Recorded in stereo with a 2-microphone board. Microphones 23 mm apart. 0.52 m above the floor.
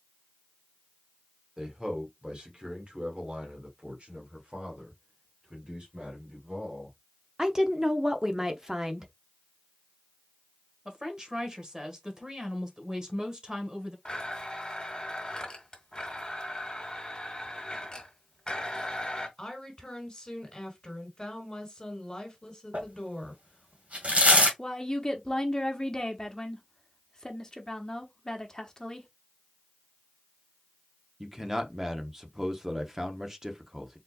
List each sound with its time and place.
1.6 s a man speaking: 35° right (ahead or behind), 1.7 m; by 7.0 s 45° right (ahead or behind), 3 m
7.4 s a woman speaking: 25° right (ahead or behind), 0.7 m
10.8 s a woman speaking: 30° right (ahead or behind), 1.6 m
14.1 s a blender: 35° left (ahead or behind), 1.5 m
19.4 s a woman speaking: 35° left (ahead or behind), 2.5 m
22.7 s crumpling: 75° right (ahead or behind), 2 m
24.6 s a woman speaking: 30° left (ahead or behind), 1.1 m
31.2 s a man speaking: 20° right (ahead or behind), 0.8 m